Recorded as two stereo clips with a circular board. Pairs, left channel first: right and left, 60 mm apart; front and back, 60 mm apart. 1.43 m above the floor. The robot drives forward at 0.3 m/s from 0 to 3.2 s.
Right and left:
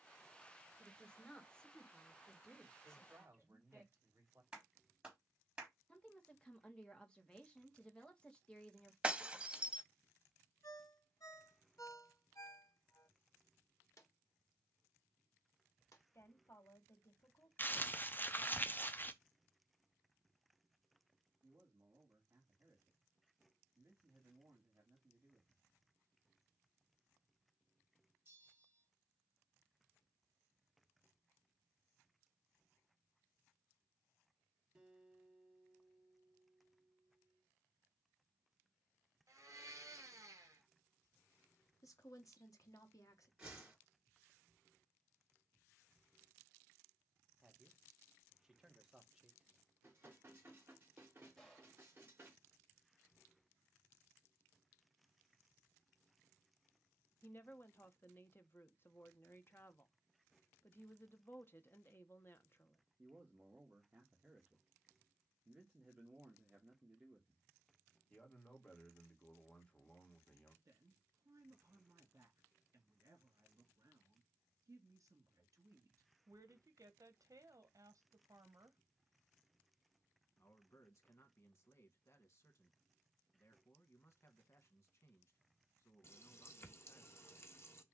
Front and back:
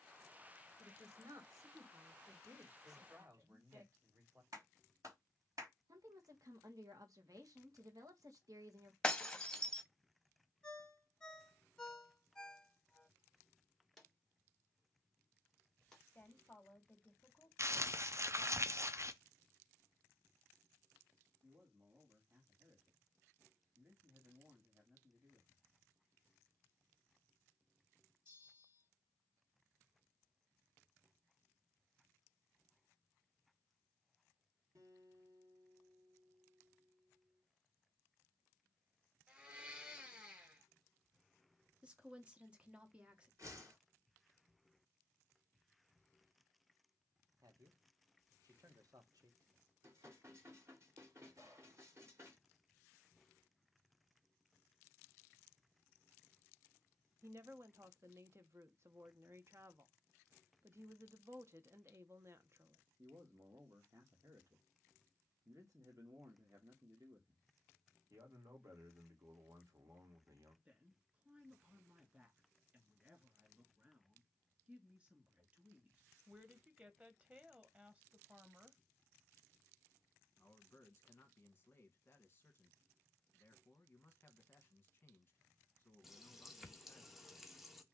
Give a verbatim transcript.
but it does not signify produce. His brows were knit and reflective. Something must have come under your observation to develop such theories in your... Then followed the difficult... He was, moreover, half a heretic. Vincent had been warned to have nothing to do with him. This coincidence cannot be accidental. Have you? She turned her soft cheek. He never went off the native routes of ordinary travel, but he was a devoted and able naturalist. He was, moreover, half a heretic. Vincent had been warned to have nothing to do with him. He ought to know better than to go to lunch alone with a young... Then climb upon my back, and whenever I look round, give me some bread to eat. Where did you get that tail? Asked the farmer. Our birds cannot be enslaved, that is certain. Therefore, you must have the fashions changed, so it will no longer be stylish.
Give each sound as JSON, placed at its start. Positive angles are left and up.
{"t": 0.8, "sound": "a woman speaking", "azimuth_deg": -160, "distance_m": 1.5}
{"t": 2.8, "sound": "a man speaking", "azimuth_deg": 135, "distance_m": 3.0}
{"t": 4.5, "sound": "a clap", "azimuth_deg": 165, "distance_m": 3.0}
{"t": 5.9, "sound": "a woman speaking", "azimuth_deg": -160, "distance_m": 1.7}
{"t": 9.0, "sound": "breaking glass", "azimuth_deg": 45, "distance_m": 0.8}
{"t": 10.6, "sound": "a ringtone", "azimuth_deg": -75, "distance_m": 1.3}
{"t": 14.0, "sound": "a drawer", "azimuth_deg": -85, "distance_m": 1.6}
{"t": 16.1, "sound": "a woman speaking", "azimuth_deg": -65, "distance_m": 2.0}
{"t": 17.6, "sound": "crumpling", "azimuth_deg": -145, "distance_m": 0.6}
{"t": 21.4, "sound": "a man speaking", "azimuth_deg": 125, "distance_m": 2.5}
{"t": 28.2, "sound": "a bell", "azimuth_deg": 135, "distance_m": 3.0}
{"t": 34.8, "sound": "a guitar", "azimuth_deg": 165, "distance_m": 3.0}
{"t": 39.3, "sound": "a blender", "azimuth_deg": 115, "distance_m": 2.5}
{"t": 41.8, "sound": "a woman speaking", "azimuth_deg": -110, "distance_m": 1.3}
{"t": 43.4, "sound": "a whoosh", "azimuth_deg": 160, "distance_m": 3.0}
{"t": 47.4, "sound": "a man speaking", "azimuth_deg": 170, "distance_m": 1.3}
{"t": 49.8, "sound": "dishes clattering", "azimuth_deg": 140, "distance_m": 2.5}
{"t": 51.4, "sound": "a gunshot", "azimuth_deg": -170, "distance_m": 2.0}
{"t": 57.2, "sound": "a woman speaking", "azimuth_deg": -140, "distance_m": 1.0}
{"t": 63.0, "sound": "a man speaking", "azimuth_deg": 155, "distance_m": 1.4}
{"t": 68.1, "sound": "a man speaking", "azimuth_deg": -160, "distance_m": 2.0}
{"t": 70.7, "sound": "a woman speaking", "azimuth_deg": 115, "distance_m": 2.5}
{"t": 76.3, "sound": "a woman speaking", "azimuth_deg": 110, "distance_m": 1.1}
{"t": 80.4, "sound": "a man speaking", "azimuth_deg": -55, "distance_m": 1.7}
{"t": 86.0, "sound": "a running tap", "azimuth_deg": -95, "distance_m": 0.9}